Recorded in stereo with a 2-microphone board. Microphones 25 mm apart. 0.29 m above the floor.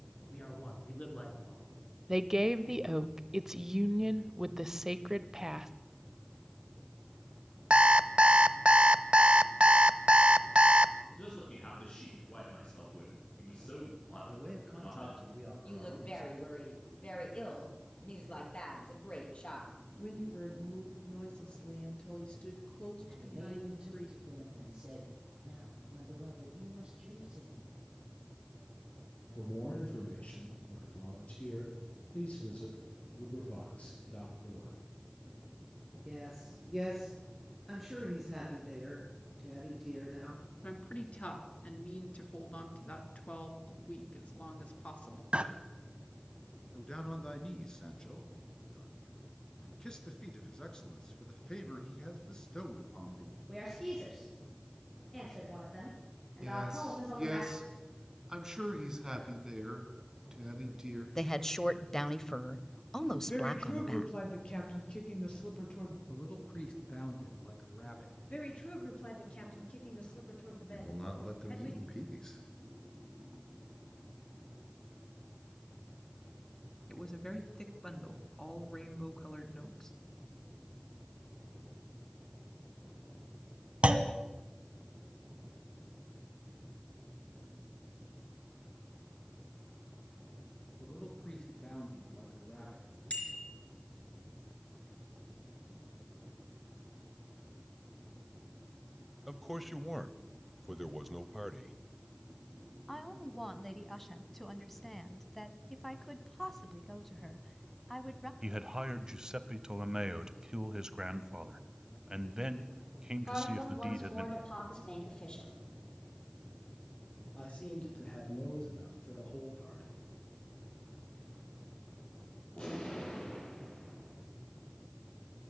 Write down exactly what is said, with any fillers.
They gave the oak its union with the sacred path. Just let me have the sheet to wipe myself with. It was so hot. The way of contact we are. You look very worried, very ill. News like that is a great shock. Windward moved noiselessly until he stood close to the maiden priest and said, "Now, my beloved, you must choose him." For more information or to volunteer, please visit LibriVox dot org. Yes, yes, I'm sure he's happy there, Daddy dear now. I'm pretty tough and mean to hold on to that twelve week as long as possible. Go down on thy knees, Sancho, and kiss the feet of his excellence for the favor he has bestowed upon thee. We are Caesars, answered one of them, and yes, our home is on yes, the back. I'm sure he's happy there, Daddy dear. They had short, downy fur, almost Very black true, on the back. Replied the captain, kicking the slipper toward the little priest bounded like a rabbit. Very true, replied the captain, kicking the slipper toward the bed. Will not let them eat in peace. It was a very thick bundle, all rainbow-colored notes. Of course you weren't, for there was no party. I only want Lady Ushant to understand that if I could possibly go to her, I would... He had hired Giuseppe Tolomeo to kill his grandfather, and then came to see if the deed had been... Pompous bank official. I seemed to have nose enough for the whole party.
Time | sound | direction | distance
0.3 | a man speaking | 65° left (ahead or behind) | 5 m
2.1 | a woman speaking | 20° right (ahead or behind) | 0.9 m
7.7 | an alarm clock | 55° right (ahead or behind) | 0.8 m
11.1 | a man speaking | 45° left (ahead or behind) | 5 m
14.3 | a man speaking | centre (ahead or behind) | 5.5 m
15.7 | a woman speaking | 60° left (ahead or behind) | 7 m
20.0 | a woman speaking | 50° left (ahead or behind) | 6 m
23.1 | a man speaking | 35° right (ahead or behind) | 9 m
29.4 | a man speaking | 60° left (ahead or behind) | 5 m
36.0 | a man speaking | centre (ahead or behind) | 4.5 m
40.6 | a woman speaking | 75° left (ahead or behind) | 3.5 m
45.3 | a bird | 50° right (ahead or behind) | 1.2 m
46.7 | a man speaking | 30° left (ahead or behind) | 3 m
53.5 | a woman speaking | 5° left (ahead or behind) | 5 m
56.4 | a man speaking | 20° right (ahead or behind) | 3.5 m
61.1 | a woman speaking | 20° left (ahead or behind) | 1.1 m
63.3 | a woman speaking | 45° left (ahead or behind) | 5.5 m
66.1 | a man speaking | 65° left (ahead or behind) | 4.5 m
68.3 | a woman speaking | 70° left (ahead or behind) | 5.5 m
70.7 | a man speaking | 20° left (ahead or behind) | 4 m
76.9 | a woman speaking | 25° left (ahead or behind) | 2.5 m
83.8 | a clunk | 55° right (ahead or behind) | 1.6 m
90.8 | a man speaking | 60° left (ahead or behind) | 5.5 m
93.1 | a bicycle bell | 65° left (ahead or behind) | 3.5 m
99.3 | a man speaking | centre (ahead or behind) | 1.1 m
102.9 | a woman speaking | 5° left (ahead or behind) | 1.7 m
108.4 | a man speaking | 30° right (ahead or behind) | 1.3 m
113.3 | a woman speaking | 50° left (ahead or behind) | 7 m
117.4 | a man speaking | 80° left | 8.5 m
122.6 | an explosion | 50° left (ahead or behind) | 7.5 m